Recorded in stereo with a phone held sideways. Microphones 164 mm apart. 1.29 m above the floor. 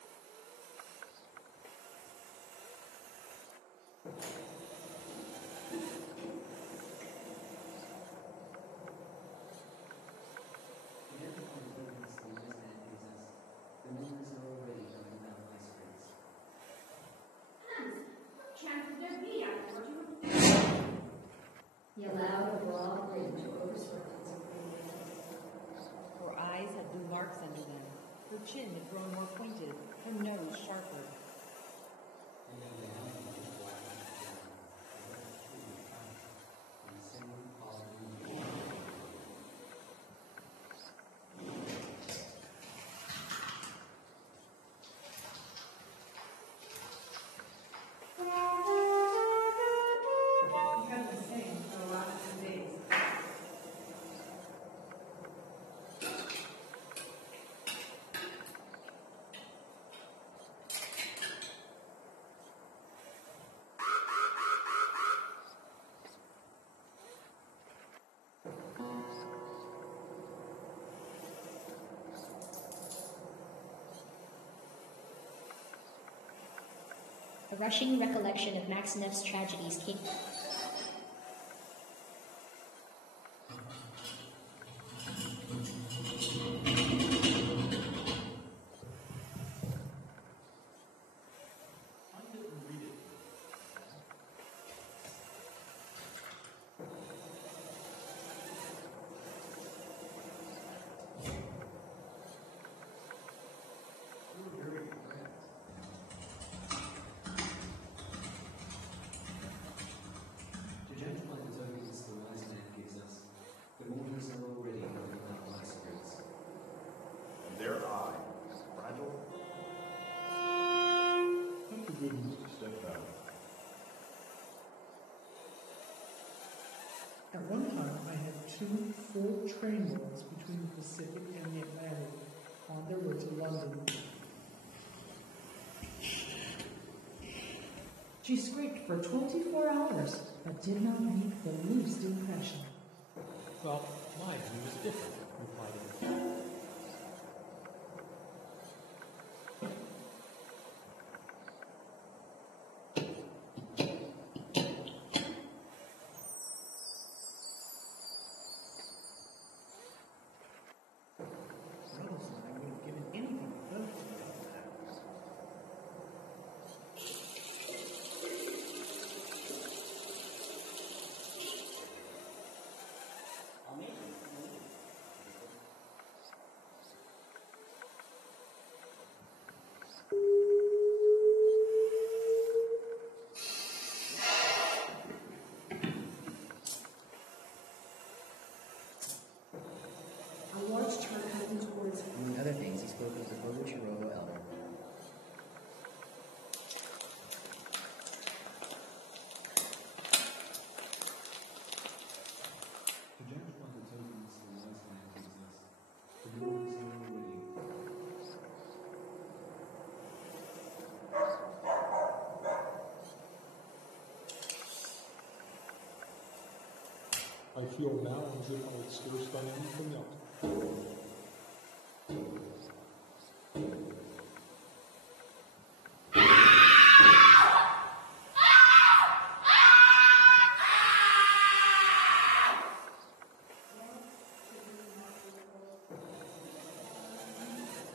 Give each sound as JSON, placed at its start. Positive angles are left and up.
{"t": 4.2, "sound": "chewing", "side_deg": 25, "distance_m": 3.0}
{"t": 11.1, "sound": "a man speaking", "side_deg": 15, "distance_m": 2.5}
{"t": 17.6, "sound": "a woman speaking", "side_deg": -35, "distance_m": 2.0}
{"t": 20.2, "sound": "a whoosh", "side_deg": -65, "distance_m": 1.1}
{"t": 22.0, "sound": "a woman speaking", "side_deg": 70, "distance_m": 1.6}
{"t": 26.2, "sound": "a woman speaking", "side_deg": 45, "distance_m": 0.5}
{"t": 32.5, "sound": "a man speaking", "side_deg": 30, "distance_m": 2.0}
{"t": 38.1, "sound": "a whoosh", "side_deg": 45, "distance_m": 0.9}
{"t": 41.7, "sound": "tearing paper", "side_deg": 60, "distance_m": 1.4}
{"t": 48.2, "sound": "a flute", "side_deg": -45, "distance_m": 0.7}
{"t": 50.8, "sound": "a woman speaking", "side_deg": 55, "distance_m": 3.5}
{"t": 52.9, "sound": "a clap", "side_deg": 60, "distance_m": 1.3}
{"t": 56.0, "sound": "crushing", "side_deg": 60, "distance_m": 1.9}
{"t": 60.7, "sound": "a camera shutter", "side_deg": -20, "distance_m": 0.7}
{"t": 63.8, "sound": "an alarm", "side_deg": 15, "distance_m": 0.8}
{"t": 68.8, "sound": "a guitar", "side_deg": -30, "distance_m": 0.8}
{"t": 72.2, "sound": "a dropped coin", "side_deg": 40, "distance_m": 1.1}
{"t": 77.5, "sound": "a woman speaking", "side_deg": 45, "distance_m": 0.6}
{"t": 80.0, "sound": "a doorbell", "side_deg": 70, "distance_m": 3.0}
{"t": 83.5, "sound": "a rattle", "side_deg": 35, "distance_m": 2.5}
{"t": 88.8, "sound": "knocking", "side_deg": 45, "distance_m": 1.0}
{"t": 92.1, "sound": "a man speaking", "side_deg": 5, "distance_m": 2.0}
{"t": 94.7, "sound": "tearing paper", "side_deg": 50, "distance_m": 1.7}
{"t": 101.2, "sound": "tearing paper", "side_deg": 40, "distance_m": 2.0}
{"t": 104.3, "sound": "a man speaking", "side_deg": 55, "distance_m": 3.0}
{"t": 105.7, "sound": "typing on a keyboard", "side_deg": -10, "distance_m": 1.9}
{"t": 110.9, "sound": "a man speaking", "side_deg": 35, "distance_m": 2.5}
{"t": 117.4, "sound": "a man speaking", "side_deg": 0, "distance_m": 1.1}
{"t": 119.3, "sound": "a violin", "side_deg": 45, "distance_m": 1.7}
{"t": 121.7, "sound": "a man speaking", "side_deg": -10, "distance_m": 0.8}
{"t": 127.3, "sound": "a woman speaking", "side_deg": -50, "distance_m": 0.8}
{"t": 133.9, "sound": "writing", "side_deg": 55, "distance_m": 0.5}
{"t": 138.2, "sound": "a woman speaking", "side_deg": -75, "distance_m": 0.6}
{"t": 143.6, "sound": "a man speaking", "side_deg": 35, "distance_m": 0.6}
{"t": 146.0, "sound": "a snare drum", "side_deg": 45, "distance_m": 1.9}
{"t": 149.6, "sound": "a snare drum", "side_deg": -45, "distance_m": 1.3}
{"t": 153.0, "sound": "ticking", "side_deg": 40, "distance_m": 0.5}
{"t": 156.1, "sound": "a chime", "side_deg": -15, "distance_m": 1.8}
{"t": 161.9, "sound": "a man speaking", "side_deg": -70, "distance_m": 0.6}
{"t": 167.0, "sound": "a running tap", "side_deg": -35, "distance_m": 0.6}
{"t": 173.6, "sound": "a man speaking", "side_deg": 50, "distance_m": 1.2}
{"t": 180.1, "sound": "an alarm", "side_deg": 15, "distance_m": 0.6}
{"t": 183.3, "sound": "a pop", "side_deg": 65, "distance_m": 3.0}
{"t": 184.9, "sound": "running footsteps", "side_deg": -20, "distance_m": 1.4}
{"t": 186.7, "sound": "crumpling", "side_deg": 25, "distance_m": 0.6}
{"t": 190.5, "sound": "a woman speaking", "side_deg": -80, "distance_m": 0.8}
{"t": 192.1, "sound": "a man speaking", "side_deg": -75, "distance_m": 0.5}
{"t": 194.5, "sound": "a snare drum", "side_deg": 15, "distance_m": 2.0}
{"t": 196.5, "sound": "frying", "side_deg": 40, "distance_m": 0.5}
{"t": 203.2, "sound": "a man speaking", "side_deg": -45, "distance_m": 0.7}
{"t": 206.4, "sound": "a piano", "side_deg": -45, "distance_m": 2.0}
{"t": 211.1, "sound": "a dog barking", "side_deg": -45, "distance_m": 1.4}
{"t": 214.3, "sound": "tape being pulled", "side_deg": -15, "distance_m": 1.2}
{"t": 217.6, "sound": "a man speaking", "side_deg": 40, "distance_m": 0.7}
{"t": 220.4, "sound": "tapping", "side_deg": -35, "distance_m": 0.8}
{"t": 226.1, "sound": "a scream", "side_deg": -40, "distance_m": 0.6}
{"t": 230.6, "sound": "a scream", "side_deg": -85, "distance_m": 1.5}
{"t": 233.7, "sound": "a woman speaking", "side_deg": 70, "distance_m": 1.6}